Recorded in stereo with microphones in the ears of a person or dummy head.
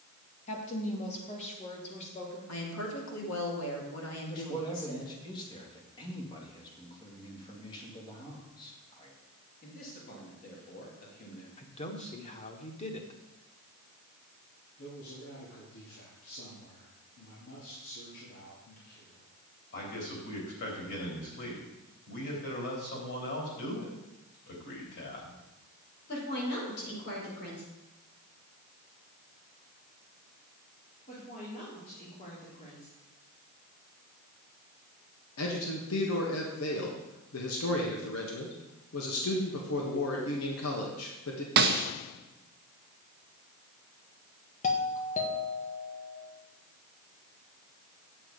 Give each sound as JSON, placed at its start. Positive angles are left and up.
{"t": 0.5, "sound": "a woman speaking", "side_deg": 40, "distance_m": 2.5}
{"t": 2.5, "sound": "a woman speaking", "side_deg": 90, "distance_m": 3.0}
{"t": 4.3, "sound": "a man speaking", "side_deg": 30, "distance_m": 2.5}
{"t": 9.6, "sound": "a man speaking", "side_deg": 50, "distance_m": 2.5}
{"t": 11.6, "sound": "a man speaking", "side_deg": 35, "distance_m": 1.4}
{"t": 14.8, "sound": "a man speaking", "side_deg": 75, "distance_m": 2.5}
{"t": 19.7, "sound": "a man speaking", "side_deg": 60, "distance_m": 3.5}
{"t": 26.1, "sound": "a woman speaking", "side_deg": 65, "distance_m": 5.5}
{"t": 31.1, "sound": "a woman speaking", "side_deg": 40, "distance_m": 3.0}
{"t": 35.4, "sound": "a man speaking", "side_deg": 85, "distance_m": 1.4}
{"t": 41.6, "sound": "a gunshot", "side_deg": -55, "distance_m": 0.6}
{"t": 44.6, "sound": "a doorbell", "side_deg": 45, "distance_m": 1.7}